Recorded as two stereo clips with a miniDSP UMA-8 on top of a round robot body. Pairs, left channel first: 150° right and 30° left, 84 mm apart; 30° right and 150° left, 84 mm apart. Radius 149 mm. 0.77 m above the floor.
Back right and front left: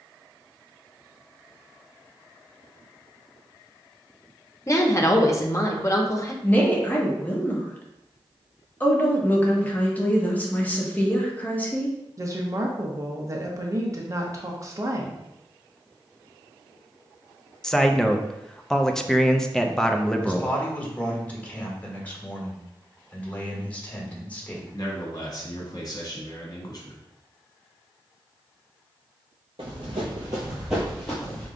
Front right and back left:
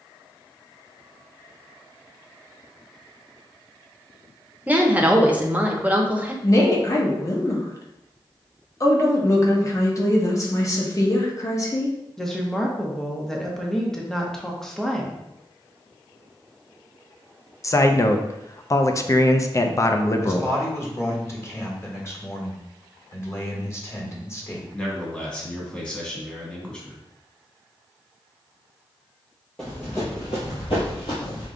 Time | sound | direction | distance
4.7 | a woman speaking | 150° right | 1.0 m
6.4 | a woman speaking | 80° right | 1.2 m
12.2 | a woman speaking | 50° left | 1.1 m
17.6 | a man speaking | 70° right | 0.7 m
20.2 | a man speaking | 85° right | 1.8 m
24.7 | a man speaking | 110° right | 1.5 m
29.6 | running footsteps | 55° left | 0.9 m